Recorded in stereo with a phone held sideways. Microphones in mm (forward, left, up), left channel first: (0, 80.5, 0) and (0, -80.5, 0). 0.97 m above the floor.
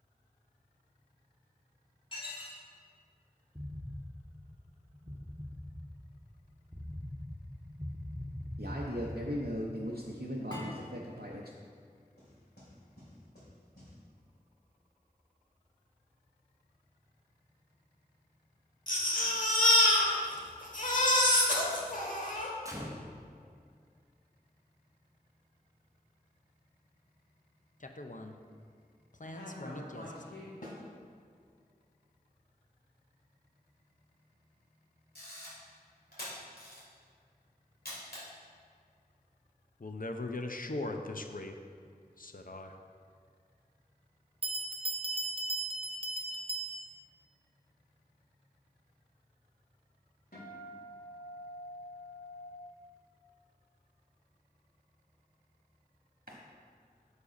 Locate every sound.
2.1 s dishes clattering: 35° left (ahead or behind), 2.0 m
3.5 s an explosion: 15° right (ahead or behind), 0.6 m
8.6 s a man speaking: 75° right (ahead or behind), 0.6 m
10.5 s a thud: 25° left (ahead or behind), 1.1 m
12.2 s knocking: 85° left, 3 m
18.9 s a baby crying: 55° left (ahead or behind), 1.2 m
22.6 s a gunshot: 20° right (ahead or behind), 1.0 m
27.8 s a man speaking: 55° left (ahead or behind), 0.5 m
29.2 s a woman speaking: 80° left, 0.9 m
30.6 s a snare drum: 60° left (ahead or behind), 1.5 m
35.1 s a camera shutter: 85° left, 3 m
39.8 s a man speaking: 60° left (ahead or behind), 0.5 m
44.4 s a bell: 35° right (ahead or behind), 0.6 m
50.3 s a guitar: 70° left (ahead or behind), 2.5 m
56.3 s a running tap: 65° right (ahead or behind), 1.3 m